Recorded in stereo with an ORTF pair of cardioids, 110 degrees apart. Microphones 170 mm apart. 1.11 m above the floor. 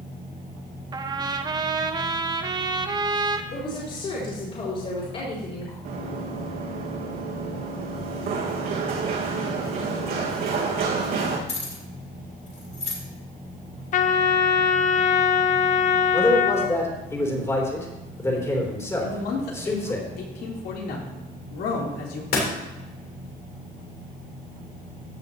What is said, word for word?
It was absurd to suppose there was anything in Whether it was that he was invited, or that he came of himself, the month of April, eighteen forty-nine, Rome, as you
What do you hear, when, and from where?
0.9 s a trumpet: 25° right, 0.8 m
3.5 s a woman speaking: 40° left, 4.5 m
5.8 s running footsteps: 65° right, 3.5 m
11.5 s keys jangling: 45° left, 4 m
13.9 s a trumpet: 50° left, 0.8 m
16.1 s a man speaking: 15° left, 3 m
19.0 s a man speaking: 70° left, 3 m
22.3 s a door slam: 65° left, 3.5 m